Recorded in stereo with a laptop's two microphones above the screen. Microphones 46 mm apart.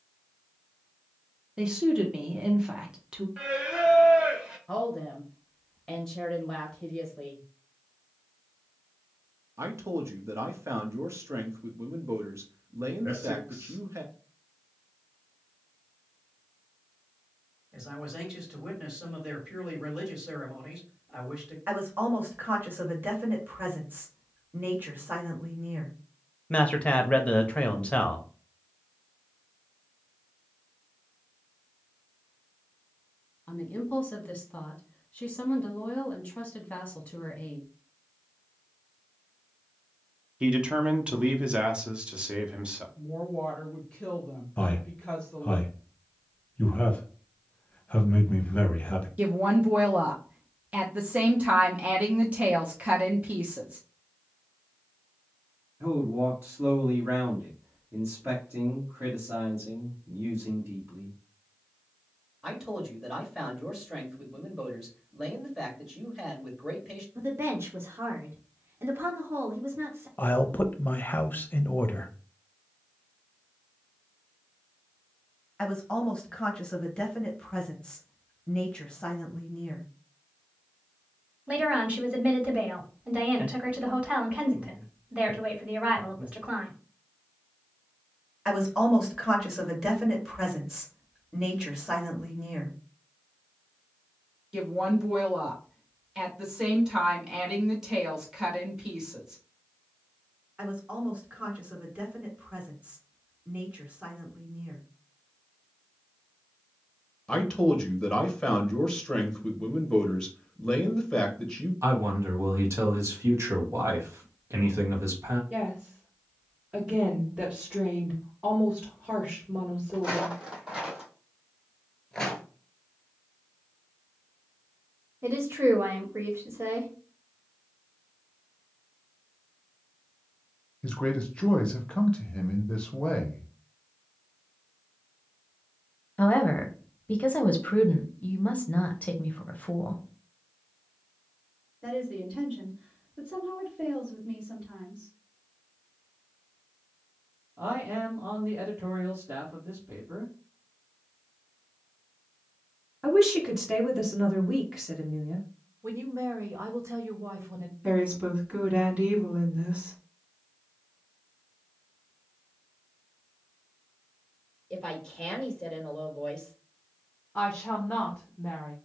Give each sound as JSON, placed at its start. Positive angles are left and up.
{"t": 1.6, "sound": "a woman speaking", "side_deg": -15, "distance_m": 0.7}
{"t": 3.4, "sound": "singing", "side_deg": -15, "distance_m": 0.9}
{"t": 4.7, "sound": "a woman speaking", "side_deg": 10, "distance_m": 1.1}
{"t": 9.6, "sound": "a man speaking", "side_deg": -65, "distance_m": 0.8}
{"t": 13.0, "sound": "a man speaking", "side_deg": -55, "distance_m": 0.9}
{"t": 17.7, "sound": "a man speaking", "side_deg": -10, "distance_m": 1.4}
{"t": 21.7, "sound": "a woman speaking", "side_deg": -40, "distance_m": 1.4}
{"t": 26.5, "sound": "a man speaking", "side_deg": 25, "distance_m": 0.7}
{"t": 33.5, "sound": "a woman speaking", "side_deg": 25, "distance_m": 1.0}
{"t": 40.4, "sound": "a man speaking", "side_deg": -20, "distance_m": 0.8}
{"t": 43.0, "sound": "a woman speaking", "side_deg": 20, "distance_m": 1.3}
{"t": 44.6, "sound": "a man speaking", "side_deg": 30, "distance_m": 0.9}
{"t": 49.2, "sound": "a woman speaking", "side_deg": -30, "distance_m": 0.6}
{"t": 55.8, "sound": "a man speaking", "side_deg": -35, "distance_m": 1.2}
{"t": 62.4, "sound": "a man speaking", "side_deg": -5, "distance_m": 2.0}
{"t": 67.2, "sound": "a woman speaking", "side_deg": -55, "distance_m": 1.1}
{"t": 70.2, "sound": "a man speaking", "side_deg": 40, "distance_m": 0.7}
{"t": 75.6, "sound": "a woman speaking", "side_deg": 20, "distance_m": 1.1}
{"t": 81.5, "sound": "a woman speaking", "side_deg": -25, "distance_m": 2.5}
{"t": 88.5, "sound": "a woman speaking", "side_deg": -10, "distance_m": 2.0}
{"t": 94.5, "sound": "a woman speaking", "side_deg": -10, "distance_m": 1.8}
{"t": 100.6, "sound": "a woman speaking", "side_deg": -25, "distance_m": 2.5}
{"t": 107.3, "sound": "a man speaking", "side_deg": 10, "distance_m": 1.1}
{"t": 111.8, "sound": "a man speaking", "side_deg": -70, "distance_m": 1.2}
{"t": 115.5, "sound": "a woman speaking", "side_deg": -20, "distance_m": 2.5}
{"t": 119.9, "sound": "footsteps", "side_deg": -15, "distance_m": 2.5}
{"t": 125.2, "sound": "a woman speaking", "side_deg": -55, "distance_m": 1.2}
{"t": 130.8, "sound": "a man speaking", "side_deg": 20, "distance_m": 0.7}
{"t": 136.2, "sound": "a woman speaking", "side_deg": 30, "distance_m": 0.8}
{"t": 141.8, "sound": "a woman speaking", "side_deg": -10, "distance_m": 2.0}
{"t": 147.6, "sound": "a man speaking", "side_deg": -45, "distance_m": 1.1}
{"t": 153.0, "sound": "a woman speaking", "side_deg": -5, "distance_m": 0.7}
{"t": 155.8, "sound": "a woman speaking", "side_deg": -70, "distance_m": 1.1}
{"t": 157.8, "sound": "a woman speaking", "side_deg": -25, "distance_m": 2.5}
{"t": 164.7, "sound": "a woman speaking", "side_deg": 10, "distance_m": 2.5}
{"t": 167.3, "sound": "a woman speaking", "side_deg": 20, "distance_m": 0.6}